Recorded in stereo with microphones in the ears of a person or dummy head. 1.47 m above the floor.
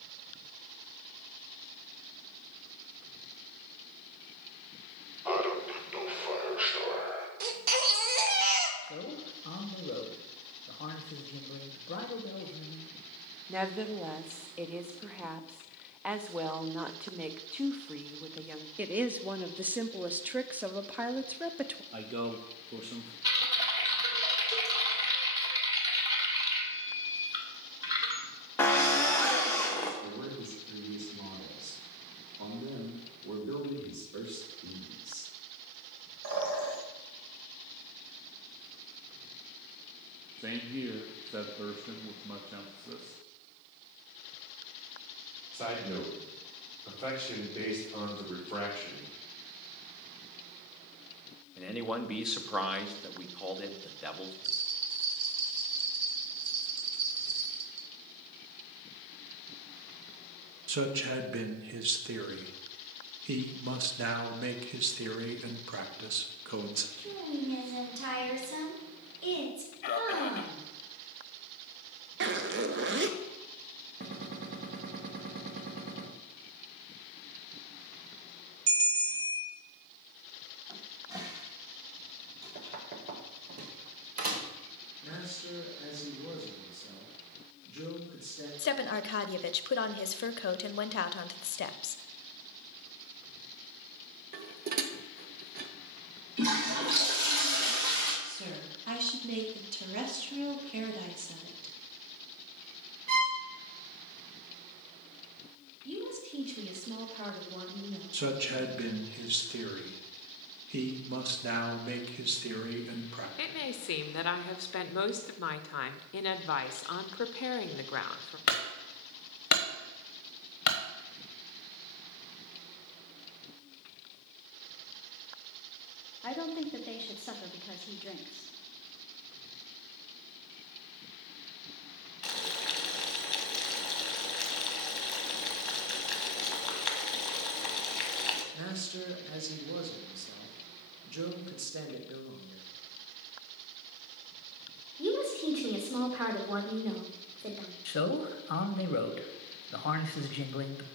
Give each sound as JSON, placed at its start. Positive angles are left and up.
{"t": 5.2, "sound": "laughter", "side_deg": -10, "distance_m": 0.8}
{"t": 7.4, "sound": "a baby crying", "side_deg": -55, "distance_m": 1.0}
{"t": 8.8, "sound": "a man speaking", "side_deg": 45, "distance_m": 0.9}
{"t": 13.5, "sound": "a woman speaking", "side_deg": -5, "distance_m": 0.6}
{"t": 18.8, "sound": "a woman speaking", "side_deg": -10, "distance_m": 0.6}
{"t": 21.9, "sound": "a man speaking", "side_deg": -25, "distance_m": 0.7}
{"t": 23.2, "sound": "typing on a keyboard", "side_deg": -20, "distance_m": 1.6}
{"t": 28.6, "sound": "a drill", "side_deg": 15, "distance_m": 1.0}
{"t": 30.0, "sound": "a man speaking", "side_deg": -75, "distance_m": 3.0}
{"t": 36.2, "sound": "a bird", "side_deg": -70, "distance_m": 3.0}
{"t": 40.4, "sound": "a man speaking", "side_deg": -15, "distance_m": 0.7}
{"t": 45.5, "sound": "a man speaking", "side_deg": -35, "distance_m": 3.5}
{"t": 51.6, "sound": "a man speaking", "side_deg": 0, "distance_m": 0.7}
{"t": 54.4, "sound": "a bell", "side_deg": -60, "distance_m": 1.5}
{"t": 60.7, "sound": "a man speaking", "side_deg": -70, "distance_m": 1.1}
{"t": 67.0, "sound": "a woman speaking", "side_deg": -80, "distance_m": 2.5}
{"t": 69.8, "sound": "a man speaking", "side_deg": 40, "distance_m": 0.7}
{"t": 72.2, "sound": "a zipper", "side_deg": -50, "distance_m": 0.6}
{"t": 74.0, "sound": "a gunshot", "side_deg": -45, "distance_m": 1.3}
{"t": 78.7, "sound": "a bell", "side_deg": -70, "distance_m": 3.0}
{"t": 80.7, "sound": "a cupboard door", "side_deg": -25, "distance_m": 1.5}
{"t": 82.5, "sound": "knocking", "side_deg": -45, "distance_m": 1.0}
{"t": 85.0, "sound": "a man speaking", "side_deg": -60, "distance_m": 2.5}
{"t": 88.6, "sound": "a woman speaking", "side_deg": 65, "distance_m": 0.6}
{"t": 94.3, "sound": "dishes clattering", "side_deg": -55, "distance_m": 0.8}
{"t": 96.4, "sound": "a toilet flushing", "side_deg": -55, "distance_m": 2.0}
{"t": 98.2, "sound": "a woman speaking", "side_deg": -50, "distance_m": 2.0}
{"t": 103.1, "sound": "a violin", "side_deg": -45, "distance_m": 1.2}
{"t": 105.8, "sound": "a woman speaking", "side_deg": -40, "distance_m": 2.5}
{"t": 108.1, "sound": "a man speaking", "side_deg": -65, "distance_m": 1.4}
{"t": 113.4, "sound": "a woman speaking", "side_deg": 70, "distance_m": 0.5}
{"t": 118.5, "sound": "a clunk", "side_deg": 60, "distance_m": 0.8}
{"t": 126.2, "sound": "a woman speaking", "side_deg": 10, "distance_m": 1.0}
{"t": 132.2, "sound": "boiling", "side_deg": 0, "distance_m": 1.5}
{"t": 138.5, "sound": "a man speaking", "side_deg": -75, "distance_m": 1.3}
{"t": 145.0, "sound": "a woman speaking", "side_deg": -10, "distance_m": 1.6}
{"t": 147.8, "sound": "a man speaking", "side_deg": 60, "distance_m": 0.8}